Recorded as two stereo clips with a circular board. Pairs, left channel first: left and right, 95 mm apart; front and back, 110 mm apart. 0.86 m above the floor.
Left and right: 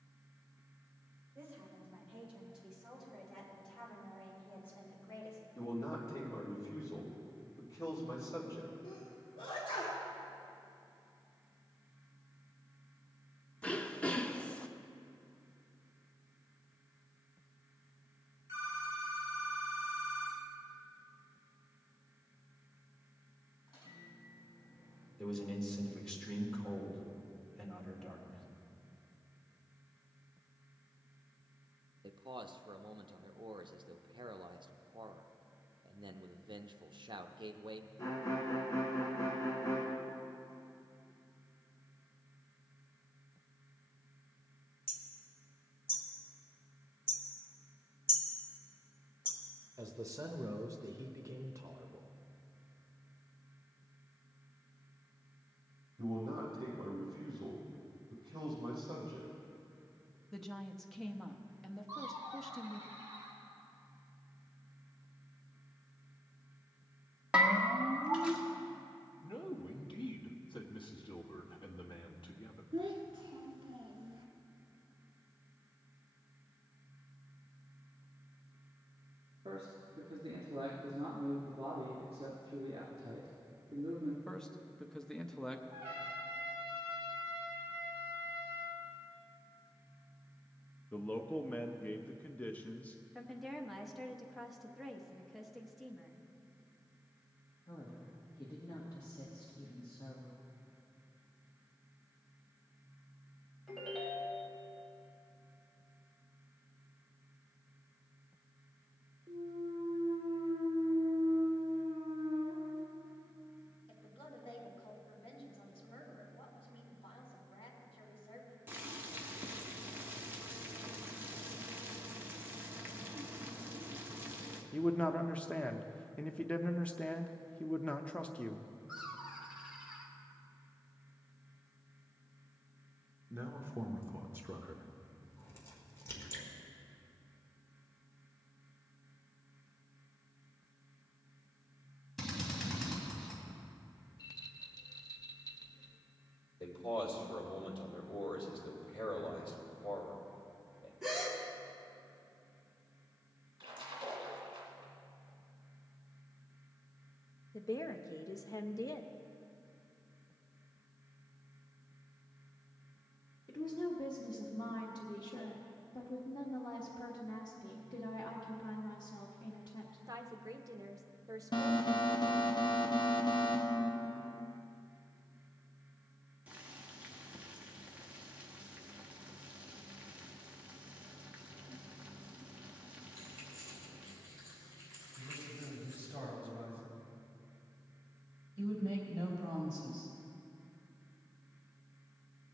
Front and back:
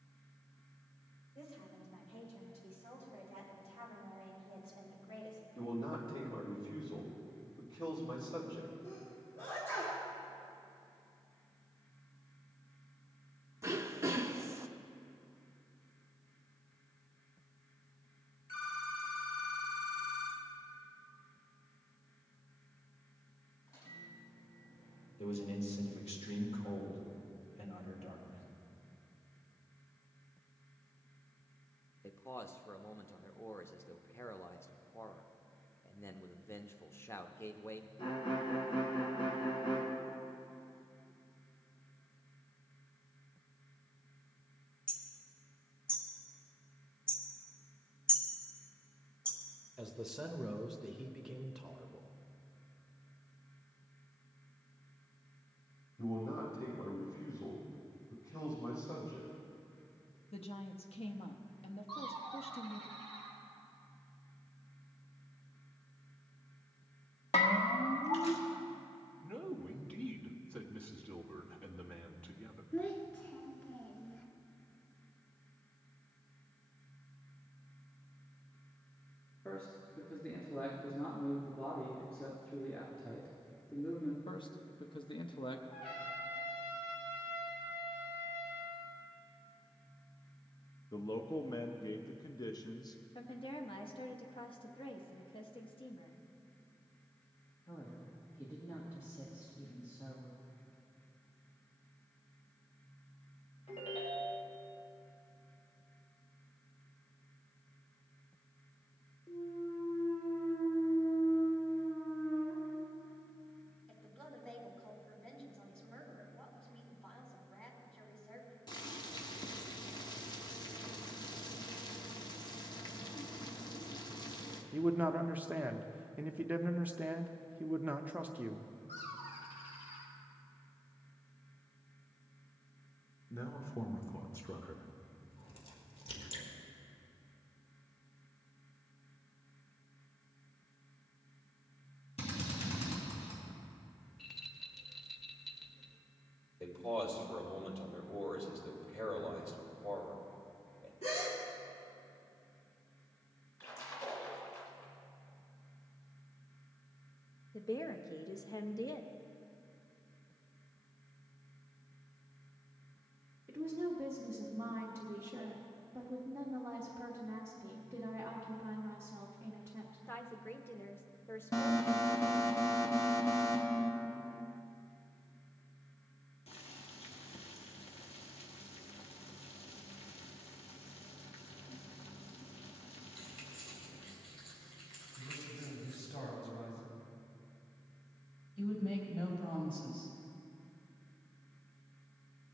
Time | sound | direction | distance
1.4 | a woman speaking | 20° right | 3.5 m
5.5 | a man speaking | 45° left | 3 m
8.8 | a sneeze | 70° left | 1.9 m
13.6 | throat clearing | 155° left | 0.5 m
18.5 | a phone ringing | 35° right | 2.5 m
23.7 | a microwave | 55° left | 4.5 m
25.2 | a man speaking | 5° left | 2 m
32.0 | a man speaking | 65° right | 0.6 m
38.0 | a violin | 35° left | 2 m
44.9 | hammering | 80° left | 1.3 m
49.8 | a man speaking | 100° right | 0.6 m
56.0 | a man speaking | 55° right | 4.5 m
60.3 | a woman speaking | 5° left | 0.8 m
61.9 | laughter | 30° right | 3.5 m
67.3 | a bell | 10° right | 1.2 m
69.2 | a man speaking | 75° left | 1.5 m
72.7 | a child speaking | 70° right | 1.5 m
79.5 | a man speaking | 65° right | 1.7 m
84.3 | a man speaking | 10° left | 0.6 m
85.7 | a trumpet | 25° right | 4 m
90.9 | a man speaking | 25° left | 0.6 m
93.2 | a woman speaking | straight ahead | 1.0 m
97.7 | a woman speaking | 55° left | 1.7 m
103.7 | a ringtone | 5° left | 3 m
109.3 | a clunk | 65° right | 0.8 m
113.9 | a woman speaking | 80° left | 2 m
118.7 | boiling | 30° right | 0.9 m
124.7 | a man speaking | 140° left | 0.5 m
128.9 | laughter | 5° right | 2 m
133.3 | a man speaking | 45° right | 1.0 m
135.3 | a crack | 30° left | 1.6 m
142.2 | a drill | straight ahead | 3 m
144.2 | a rattle | 90° left | 0.6 m
146.6 | a man speaking | 65° left | 2.5 m
151.0 | a gasp | 5° right | 2 m
153.6 | a splash | 60° right | 2.0 m
157.5 | a woman speaking | 50° left | 0.6 m
163.5 | a woman speaking | 120° left | 1.1 m
170.1 | a woman speaking | 60° right | 0.8 m
171.5 | an alarm | 60° left | 0.7 m
176.5 | boiling | 15° right | 1.1 m
183.2 | keys jangling | 35° right | 3 m
185.2 | a man speaking | 20° right | 3.5 m
188.6 | a woman speaking | 40° right | 3.5 m